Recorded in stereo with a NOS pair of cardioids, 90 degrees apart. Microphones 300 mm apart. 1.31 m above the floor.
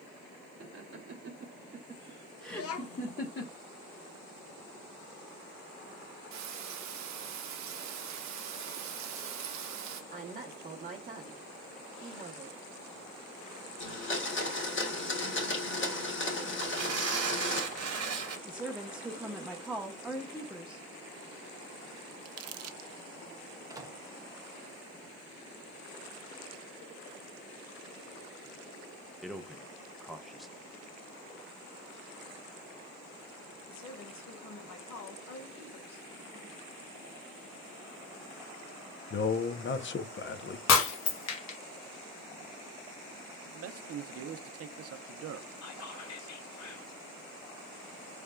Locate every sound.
0.6 s laughter: 55° right, 1.3 m; by 3.5 s 40° left, 1.0 m
2.5 s a child speaking: 50° left, 1.0 m
6.3 s frying: 65° right, 0.8 m
10.1 s a woman speaking: 30° right, 0.9 m
13.8 s a blender: 40° left, 1.5 m
16.6 s tearing paper: 55° right, 1.3 m
18.5 s a woman speaking: 5° right, 0.8 m
22.2 s crumpling: 55° right, 0.5 m
23.7 s a microwave: 10° right, 0.8 m
29.2 s a man speaking: straight ahead, 0.6 m
33.7 s a woman speaking: 65° left, 1.7 m
39.1 s a man speaking: 40° left, 0.7 m
40.7 s breaking glass: 65° left, 1.1 m
43.5 s a man speaking: 50° right, 0.6 m
45.6 s whispering: 65° left, 1.3 m